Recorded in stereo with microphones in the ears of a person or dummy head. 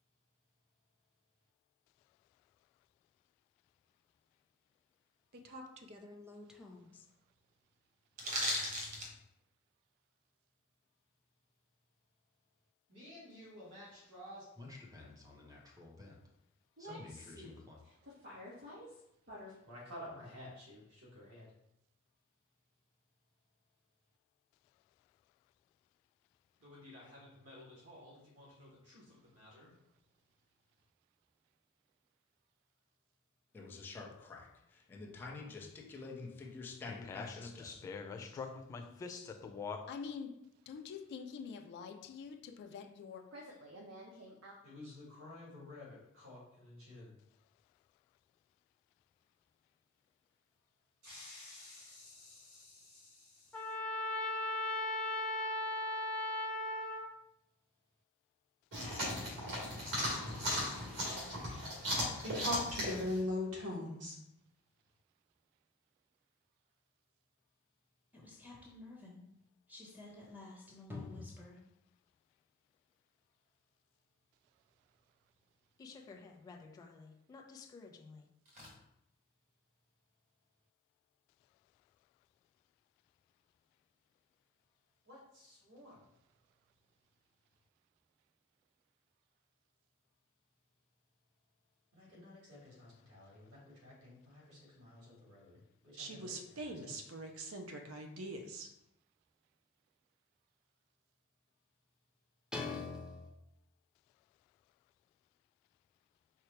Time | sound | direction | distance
5.3 | a woman speaking | 60° right (ahead or behind) | 0.7 m
8.2 | crushing | 45° right (ahead or behind) | 1.5 m
12.9 | a woman speaking | 80° right | 2.5 m
14.6 | a man speaking | 20° right (ahead or behind) | 0.8 m
16.8 | a woman speaking | 60° right (ahead or behind) | 2.5 m
19.6 | a man speaking | 75° right (ahead or behind) | 1.6 m
26.6 | a man speaking | 65° right (ahead or behind) | 1.5 m
33.5 | a man speaking | 10° left (ahead or behind) | 1.0 m
36.9 | a man speaking | 25° left (ahead or behind) | 0.5 m
39.9 | a woman speaking | 70° left (ahead or behind) | 0.6 m
43.3 | a woman speaking | 70° right (ahead or behind) | 0.6 m
44.6 | a man speaking | 75° right (ahead or behind) | 2 m
51.0 | a hiss | 60° right (ahead or behind) | 2.5 m
53.5 | a trumpet | 10° left (ahead or behind) | 0.6 m
58.7 | chewing | 65° right (ahead or behind) | 1.7 m
62.2 | a woman speaking | 70° right (ahead or behind) | 1.5 m
68.1 | a woman speaking | 10° right (ahead or behind) | 1.2 m
70.9 | a cupboard door | 15° right (ahead or behind) | 0.7 m
75.8 | a woman speaking | 25° left (ahead or behind) | 0.7 m
78.5 | tearing paper | 45° right (ahead or behind) | 1.6 m
85.0 | a man speaking | 75° right (ahead or behind) | 2.5 m
91.9 | a man speaking | 85° right | 2.5 m
96.0 | a woman speaking | 80° right | 0.7 m
102.5 | a piano | 5° right (ahead or behind) | 0.6 m